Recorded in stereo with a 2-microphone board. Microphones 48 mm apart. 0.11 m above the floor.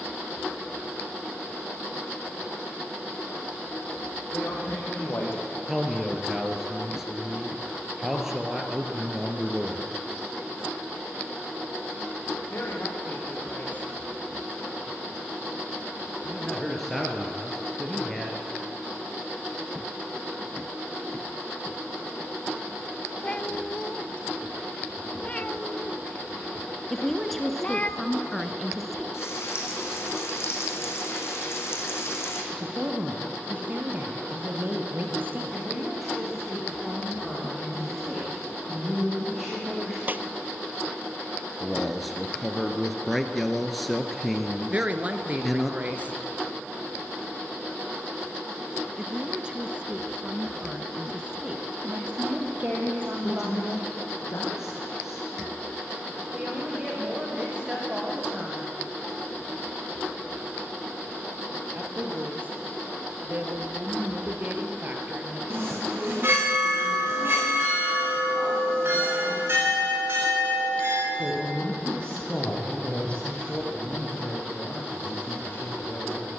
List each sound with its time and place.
4.3 s a man speaking: 55° left (ahead or behind), 5.5 m
5.7 s a man speaking: 5° right (ahead or behind), 2 m
12.5 s a woman speaking: 35° left (ahead or behind), 5 m
16.2 s a man speaking: 5° left (ahead or behind), 1.9 m
23.2 s a cat meowing: 25° left (ahead or behind), 0.5 m
26.9 s a woman speaking: 5° left (ahead or behind), 1.1 m
29.1 s frying: 60° left (ahead or behind), 3.5 m
32.5 s a woman speaking: 40° right (ahead or behind), 3 m
35.5 s a woman speaking: centre (ahead or behind), 8 m
40.1 s a snare drum: 40° right (ahead or behind), 0.5 m
41.6 s a man speaking: centre (ahead or behind), 1.6 m
44.7 s a woman speaking: 30° right (ahead or behind), 1.3 m
49.0 s a woman speaking: 20° right (ahead or behind), 1.1 m
51.8 s a woman speaking: 35° right (ahead or behind), 4 m
53.2 s a woman speaking: 70° left (ahead or behind), 3.5 m
56.3 s a woman speaking: 20° right (ahead or behind), 6 m
61.7 s a woman speaking: 35° right (ahead or behind), 2.5 m
65.5 s a chime: 45° right (ahead or behind), 9 m
71.1 s a woman speaking: 20° left (ahead or behind), 3.5 m
73.7 s a man speaking: 45° left (ahead or behind), 3 m